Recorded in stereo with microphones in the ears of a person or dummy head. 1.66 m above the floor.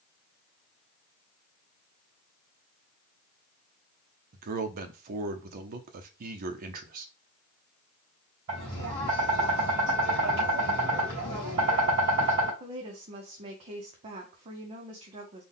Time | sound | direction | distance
4.3 | a man speaking | 50° right (ahead or behind) | 0.5 m
8.5 | tapping | 40° right (ahead or behind) | 2.5 m
12.6 | a woman speaking | 40° right (ahead or behind) | 0.7 m